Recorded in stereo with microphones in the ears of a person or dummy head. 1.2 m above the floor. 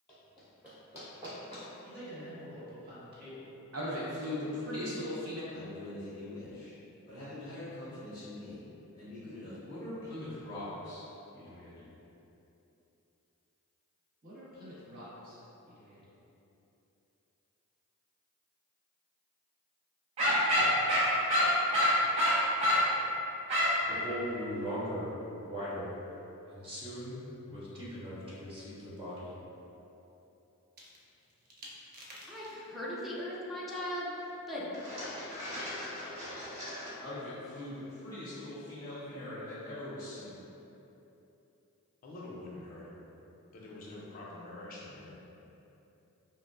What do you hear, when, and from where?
0.1 s running footsteps: 5° left (ahead or behind), 1.6 m; by 1.7 s 35° right (ahead or behind), 2 m
1.8 s a man speaking: 55° right (ahead or behind), 1.4 m
3.7 s a man speaking: 75° right (ahead or behind), 0.8 m
5.5 s a man speaking: 25° left (ahead or behind), 1.5 m
9.7 s a man speaking: 20° left (ahead or behind), 1.4 m
14.2 s a man speaking: 55° right (ahead or behind), 1.7 m
20.2 s a dog barking: 35° right (ahead or behind), 0.6 m
23.9 s a man speaking: 35° right (ahead or behind), 1.3 m
30.8 s a crack: 55° right (ahead or behind), 0.7 m
32.3 s a woman speaking: 5° right (ahead or behind), 0.6 m
34.7 s a rattle: 40° right (ahead or behind), 1.7 m
37.0 s a man speaking: 20° left (ahead or behind), 1.5 m
42.0 s a man speaking: 40° left (ahead or behind), 0.6 m